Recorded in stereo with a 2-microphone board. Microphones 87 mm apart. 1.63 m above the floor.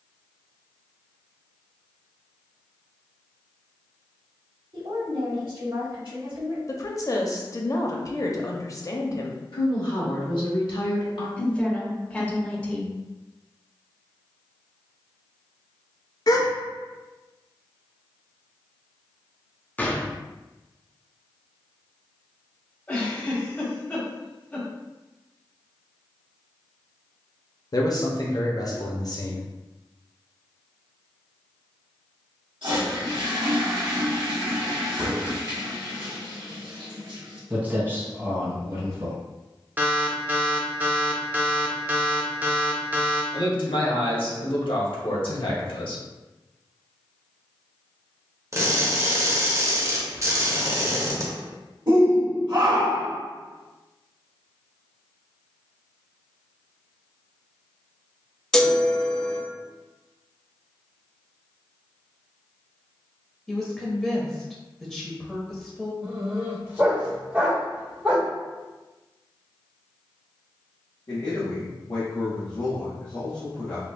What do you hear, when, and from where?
4.7 s a woman speaking: 75° right (ahead or behind), 1.8 m
6.7 s a woman speaking: 40° left (ahead or behind), 0.7 m
9.5 s a woman speaking: 65° left (ahead or behind), 2.0 m
11.4 s a woman speaking: 15° left (ahead or behind), 1.1 m
16.3 s a gasp: 45° left (ahead or behind), 0.6 m
19.8 s a gunshot: 20° left (ahead or behind), 0.5 m
22.9 s a giggle: 20° left (ahead or behind), 1.2 m
27.7 s a man speaking: 45° left (ahead or behind), 0.7 m
32.6 s a toilet flushing: 65° right (ahead or behind), 1.7 m
37.5 s footsteps: 15° right (ahead or behind), 1.8 m; by 39.2 s 40° right (ahead or behind), 2 m
39.8 s an alarm: 20° right (ahead or behind), 0.6 m
43.3 s a man speaking: 80° left, 1.3 m
48.5 s crushing: 35° right (ahead or behind), 0.9 m
51.9 s a shout: 85° right, 1.4 m
58.5 s a chime: 5° left (ahead or behind), 0.5 m
63.5 s a woman speaking: centre (ahead or behind), 0.8 m
66.0 s a dog barking: 15° right (ahead or behind), 1.3 m
71.1 s a man speaking: 55° left (ahead or behind), 1.2 m